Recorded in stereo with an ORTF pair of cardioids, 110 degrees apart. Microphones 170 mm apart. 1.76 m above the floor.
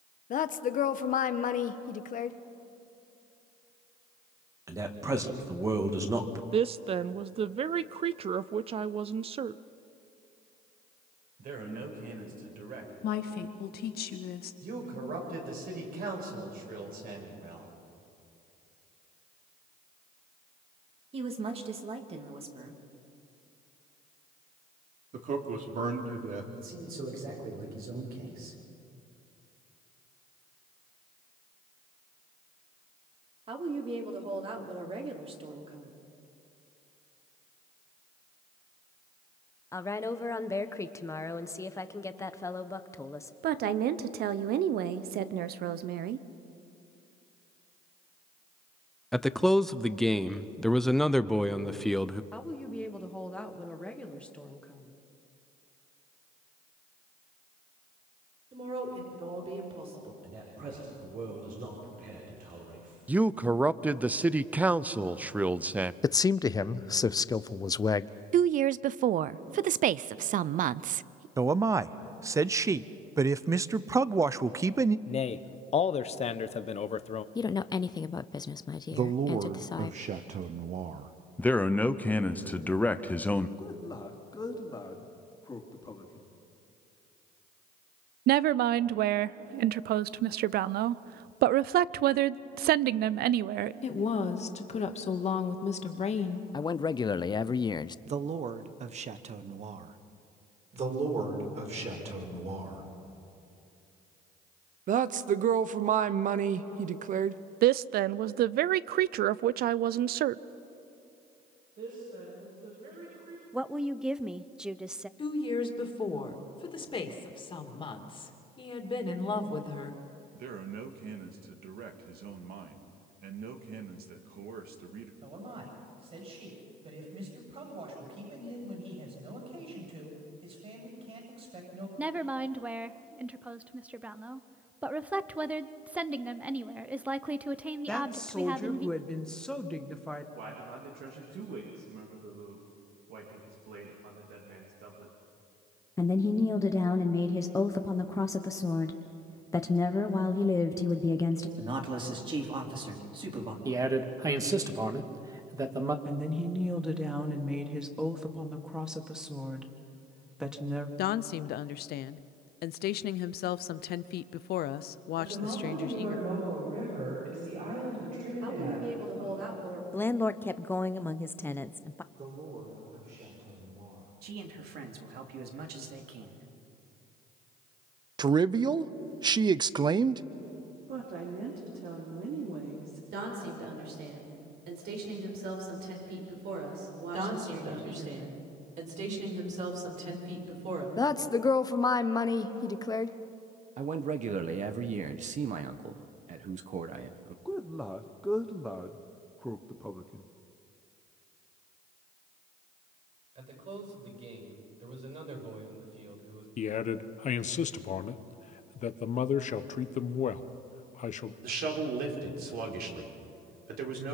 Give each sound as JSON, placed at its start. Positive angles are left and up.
{"t": 0.3, "sound": "a woman speaking", "azimuth_deg": 55, "distance_m": 1.3}
{"t": 4.7, "sound": "a man speaking", "azimuth_deg": -20, "distance_m": 2.5}
{"t": 6.5, "sound": "a woman speaking", "azimuth_deg": -35, "distance_m": 0.6}
{"t": 11.4, "sound": "a man speaking", "azimuth_deg": -55, "distance_m": 6.0}
{"t": 13.0, "sound": "a woman speaking", "azimuth_deg": 65, "distance_m": 1.9}
{"t": 14.6, "sound": "a man speaking", "azimuth_deg": -60, "distance_m": 7.0}
{"t": 21.1, "sound": "a woman speaking", "azimuth_deg": -35, "distance_m": 3.0}
{"t": 25.1, "sound": "a man speaking", "azimuth_deg": -50, "distance_m": 3.5}
{"t": 26.6, "sound": "a man speaking", "azimuth_deg": -60, "distance_m": 8.0}
{"t": 33.5, "sound": "a woman speaking", "azimuth_deg": -35, "distance_m": 3.5}
{"t": 39.7, "sound": "a woman speaking", "azimuth_deg": 15, "distance_m": 1.3}
{"t": 43.4, "sound": "a woman speaking", "azimuth_deg": -65, "distance_m": 1.1}
{"t": 49.1, "sound": "a man speaking", "azimuth_deg": 0, "distance_m": 0.6}
{"t": 52.3, "sound": "a woman speaking", "azimuth_deg": 5, "distance_m": 2.5}
{"t": 58.5, "sound": "a woman speaking", "azimuth_deg": -35, "distance_m": 6.0}
{"t": 60.2, "sound": "a man speaking", "azimuth_deg": -60, "distance_m": 5.0}
{"t": 63.1, "sound": "a man speaking", "azimuth_deg": -10, "distance_m": 0.6}
{"t": 66.0, "sound": "a man speaking", "azimuth_deg": 20, "distance_m": 0.6}
{"t": 68.3, "sound": "a woman speaking", "azimuth_deg": -50, "distance_m": 0.5}
{"t": 71.4, "sound": "a man speaking", "azimuth_deg": -20, "distance_m": 0.6}
{"t": 75.1, "sound": "a man speaking", "azimuth_deg": 40, "distance_m": 1.0}
{"t": 77.3, "sound": "a woman speaking", "azimuth_deg": 25, "distance_m": 0.6}
{"t": 78.9, "sound": "a man speaking", "azimuth_deg": -45, "distance_m": 1.0}
{"t": 81.4, "sound": "a man speaking", "azimuth_deg": 10, "distance_m": 0.9}
{"t": 83.6, "sound": "a man speaking", "azimuth_deg": 25, "distance_m": 2.5}
{"t": 88.3, "sound": "a woman speaking", "azimuth_deg": -65, "distance_m": 0.5}
{"t": 93.8, "sound": "a woman speaking", "azimuth_deg": 40, "distance_m": 2.0}
{"t": 96.5, "sound": "a man speaking", "azimuth_deg": 25, "distance_m": 0.6}
{"t": 98.0, "sound": "a man speaking", "azimuth_deg": -40, "distance_m": 1.4}
{"t": 100.7, "sound": "a man speaking", "azimuth_deg": -40, "distance_m": 5.5}
{"t": 104.9, "sound": "a woman speaking", "azimuth_deg": -50, "distance_m": 0.9}
{"t": 107.6, "sound": "a woman speaking", "azimuth_deg": -65, "distance_m": 0.5}
{"t": 111.8, "sound": "a woman speaking", "azimuth_deg": -55, "distance_m": 8.0}
{"t": 113.5, "sound": "a woman speaking", "azimuth_deg": -5, "distance_m": 0.8}
{"t": 115.2, "sound": "a woman speaking", "azimuth_deg": 30, "distance_m": 3.0}
{"t": 120.3, "sound": "a man speaking", "azimuth_deg": -65, "distance_m": 2.5}
{"t": 125.2, "sound": "a man speaking", "azimuth_deg": -40, "distance_m": 8.0}
{"t": 132.0, "sound": "a woman speaking", "azimuth_deg": -10, "distance_m": 0.7}
{"t": 137.9, "sound": "a woman speaking", "azimuth_deg": 5, "distance_m": 1.9}
{"t": 140.3, "sound": "a man speaking", "azimuth_deg": -65, "distance_m": 3.0}
{"t": 146.0, "sound": "a woman speaking", "azimuth_deg": 20, "distance_m": 1.1}
{"t": 151.6, "sound": "a man speaking", "azimuth_deg": -30, "distance_m": 4.5}
{"t": 153.7, "sound": "a man speaking", "azimuth_deg": -20, "distance_m": 2.0}
{"t": 156.1, "sound": "a woman speaking", "azimuth_deg": -5, "distance_m": 2.5}
{"t": 161.0, "sound": "a woman speaking", "azimuth_deg": 65, "distance_m": 0.8}
{"t": 165.2, "sound": "a woman speaking", "azimuth_deg": -50, "distance_m": 9.5}
{"t": 168.4, "sound": "a woman speaking", "azimuth_deg": -65, "distance_m": 4.5}
{"t": 169.9, "sound": "a woman speaking", "azimuth_deg": 10, "distance_m": 0.9}
{"t": 172.1, "sound": "a man speaking", "azimuth_deg": -45, "distance_m": 6.0}
{"t": 174.2, "sound": "a man speaking", "azimuth_deg": -70, "distance_m": 3.0}
{"t": 178.2, "sound": "a man speaking", "azimuth_deg": -25, "distance_m": 0.6}
{"t": 180.9, "sound": "a woman speaking", "azimuth_deg": -60, "distance_m": 3.5}
{"t": 183.1, "sound": "a woman speaking", "azimuth_deg": -70, "distance_m": 5.5}
{"t": 187.1, "sound": "a woman speaking", "azimuth_deg": -45, "distance_m": 6.5}
{"t": 191.0, "sound": "a woman speaking", "azimuth_deg": 20, "distance_m": 1.1}
{"t": 193.8, "sound": "a man speaking", "azimuth_deg": -45, "distance_m": 1.3}
{"t": 197.4, "sound": "a man speaking", "azimuth_deg": 0, "distance_m": 0.9}
{"t": 203.3, "sound": "a man speaking", "azimuth_deg": -45, "distance_m": 8.0}
{"t": 206.6, "sound": "a man speaking", "azimuth_deg": 45, "distance_m": 1.2}
{"t": 211.4, "sound": "a man speaking", "azimuth_deg": -65, "distance_m": 4.5}